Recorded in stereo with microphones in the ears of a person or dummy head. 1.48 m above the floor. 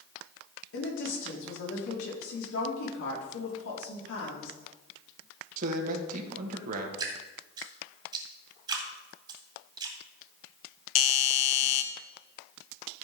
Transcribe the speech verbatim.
In the distance was a little gypsy's donkey cart full of pots and pans. So they went deep underground.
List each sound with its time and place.
0.7 s a woman speaking: 90° left, 3.5 m
5.6 s a man speaking: 50° right (ahead or behind), 1.6 m
7.0 s dripping: 25° right (ahead or behind), 2 m
10.9 s a doorbell: 70° left (ahead or behind), 0.7 m